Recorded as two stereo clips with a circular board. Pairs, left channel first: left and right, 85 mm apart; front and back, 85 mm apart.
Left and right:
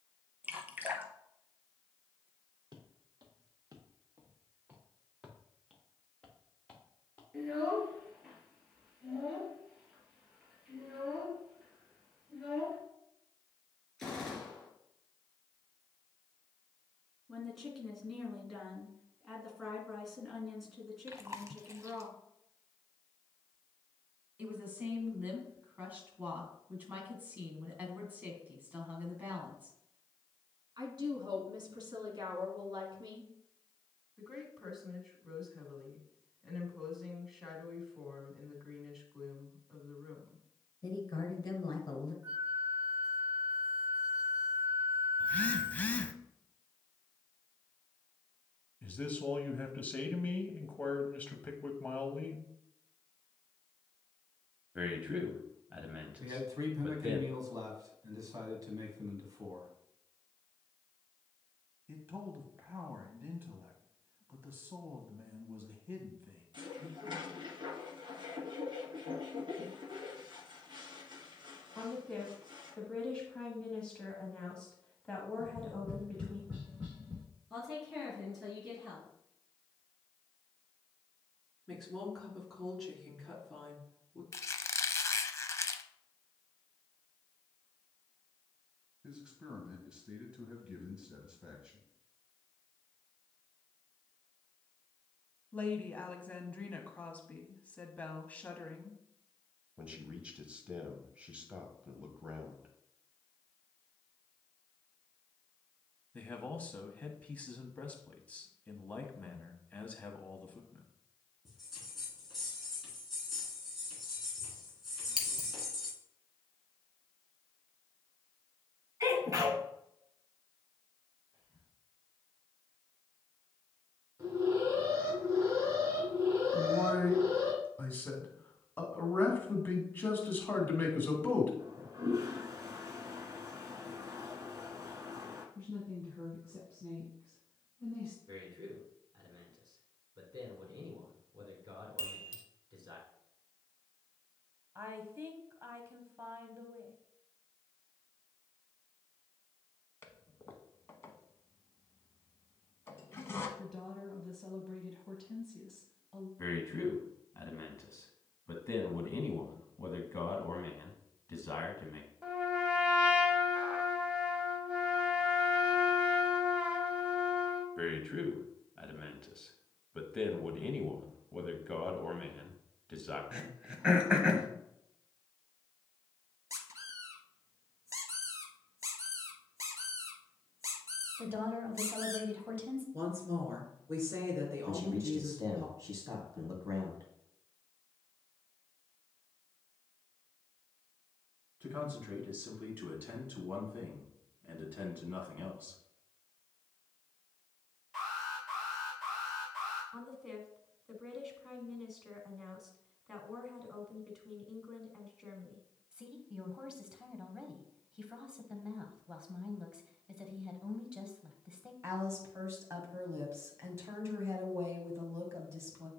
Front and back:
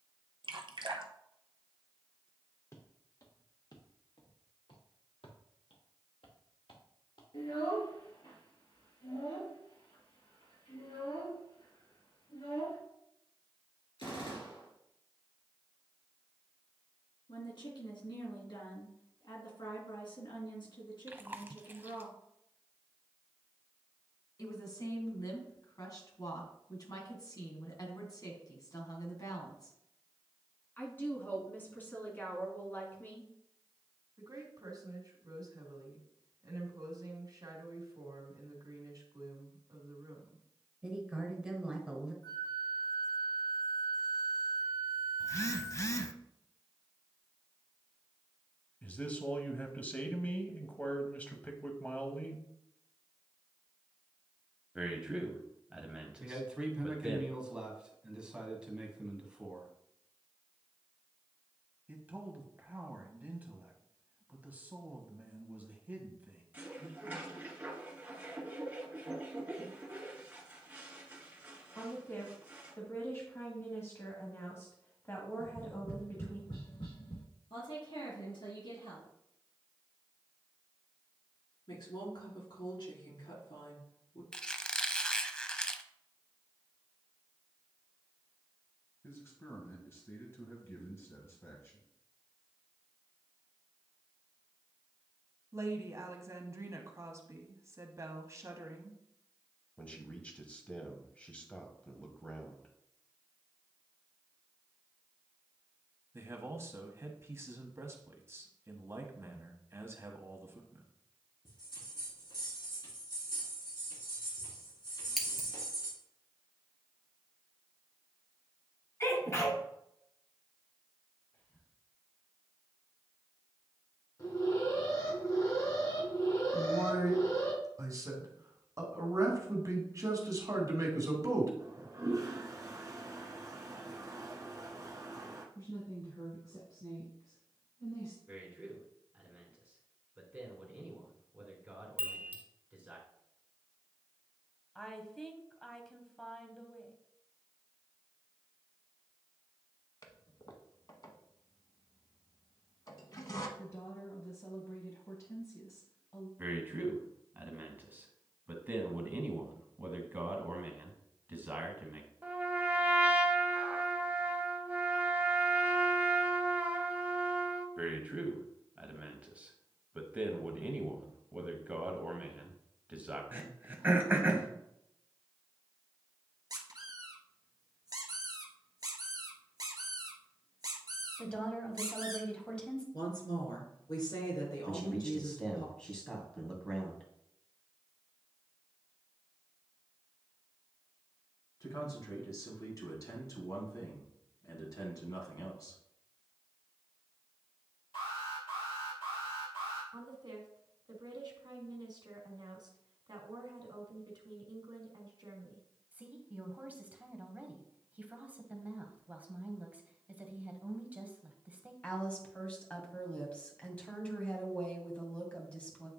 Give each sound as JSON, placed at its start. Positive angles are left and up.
{"t": 0.4, "sound": "dripping", "azimuth_deg": -160, "distance_m": 0.9}
{"t": 2.7, "sound": "footsteps", "azimuth_deg": -55, "distance_m": 2.0}
{"t": 7.3, "sound": "a child speaking", "azimuth_deg": 0, "distance_m": 2.5}
{"t": 14.0, "sound": "a gunshot", "azimuth_deg": 5, "distance_m": 3.0}
{"t": 17.3, "sound": "a woman speaking", "azimuth_deg": 0, "distance_m": 2.5}
{"t": 21.1, "sound": "chewing", "azimuth_deg": -125, "distance_m": 0.6}
{"t": 24.4, "sound": "a woman speaking", "azimuth_deg": -25, "distance_m": 2.0}
{"t": 30.8, "sound": "a woman speaking", "azimuth_deg": -65, "distance_m": 2.0}
{"t": 34.2, "sound": "a woman speaking", "azimuth_deg": -175, "distance_m": 1.8}
{"t": 40.8, "sound": "a woman speaking", "azimuth_deg": 105, "distance_m": 1.3}
{"t": 42.2, "sound": "a flute", "azimuth_deg": -30, "distance_m": 1.7}
{"t": 45.2, "sound": "a phone buzzing", "azimuth_deg": 30, "distance_m": 0.5}
{"t": 48.8, "sound": "a man speaking", "azimuth_deg": 50, "distance_m": 1.0}
{"t": 54.8, "sound": "a man speaking", "azimuth_deg": -125, "distance_m": 0.9}
{"t": 56.2, "sound": "a man speaking", "azimuth_deg": -105, "distance_m": 1.6}
{"t": 61.9, "sound": "a man speaking", "azimuth_deg": -130, "distance_m": 1.4}
{"t": 66.5, "sound": "dishes clattering", "azimuth_deg": -110, "distance_m": 2.0}
{"t": 71.8, "sound": "a woman speaking", "azimuth_deg": 20, "distance_m": 1.4}
{"t": 75.4, "sound": "tapping", "azimuth_deg": -10, "distance_m": 3.5}
{"t": 77.5, "sound": "a woman speaking", "azimuth_deg": 0, "distance_m": 4.0}
{"t": 81.7, "sound": "a woman speaking", "azimuth_deg": 5, "distance_m": 3.5}
{"t": 84.3, "sound": "a squeak", "azimuth_deg": 75, "distance_m": 0.6}
{"t": 89.0, "sound": "a man speaking", "azimuth_deg": -20, "distance_m": 1.4}
{"t": 95.5, "sound": "a woman speaking", "azimuth_deg": 155, "distance_m": 1.2}
{"t": 99.8, "sound": "a man speaking", "azimuth_deg": -40, "distance_m": 1.1}
{"t": 106.1, "sound": "a man speaking", "azimuth_deg": 150, "distance_m": 1.1}
{"t": 111.5, "sound": "a bell", "azimuth_deg": 0, "distance_m": 3.0}
{"t": 115.2, "sound": "scissors", "azimuth_deg": -90, "distance_m": 1.9}
{"t": 119.0, "sound": "a sneeze", "azimuth_deg": -50, "distance_m": 2.5}
{"t": 121.3, "sound": "whispering", "azimuth_deg": -40, "distance_m": 2.0}
{"t": 124.2, "sound": "an alarm", "azimuth_deg": -35, "distance_m": 3.0}
{"t": 126.5, "sound": "a man speaking", "azimuth_deg": 150, "distance_m": 1.8}
{"t": 131.6, "sound": "a toilet flushing", "azimuth_deg": -135, "distance_m": 1.4}
{"t": 135.6, "sound": "a woman speaking", "azimuth_deg": 30, "distance_m": 2.5}
{"t": 138.3, "sound": "a man speaking", "azimuth_deg": -110, "distance_m": 2.5}
{"t": 142.0, "sound": "a chime", "azimuth_deg": 115, "distance_m": 0.9}
{"t": 144.8, "sound": "a woman speaking", "azimuth_deg": -80, "distance_m": 1.0}
{"t": 150.0, "sound": "a toilet flushing", "azimuth_deg": 35, "distance_m": 0.9}
{"t": 153.6, "sound": "a woman speaking", "azimuth_deg": 5, "distance_m": 1.1}
{"t": 156.4, "sound": "a man speaking", "azimuth_deg": 125, "distance_m": 1.7}
{"t": 162.2, "sound": "a trumpet", "azimuth_deg": -145, "distance_m": 1.0}
{"t": 167.8, "sound": "a man speaking", "azimuth_deg": 155, "distance_m": 1.1}
{"t": 173.3, "sound": "throat clearing", "azimuth_deg": -155, "distance_m": 1.1}
{"t": 176.5, "sound": "a squeak", "azimuth_deg": -140, "distance_m": 1.1}
{"t": 181.2, "sound": "a woman speaking", "azimuth_deg": -65, "distance_m": 1.4}
{"t": 182.9, "sound": "a woman speaking", "azimuth_deg": -35, "distance_m": 3.0}
{"t": 184.7, "sound": "a man speaking", "azimuth_deg": -75, "distance_m": 1.8}
{"t": 191.6, "sound": "a man speaking", "azimuth_deg": -25, "distance_m": 2.5}
{"t": 197.9, "sound": "an alarm", "azimuth_deg": -5, "distance_m": 4.0}
{"t": 199.9, "sound": "a woman speaking", "azimuth_deg": -175, "distance_m": 1.7}
{"t": 205.9, "sound": "a woman speaking", "azimuth_deg": -150, "distance_m": 1.0}
{"t": 211.8, "sound": "a woman speaking", "azimuth_deg": -65, "distance_m": 1.7}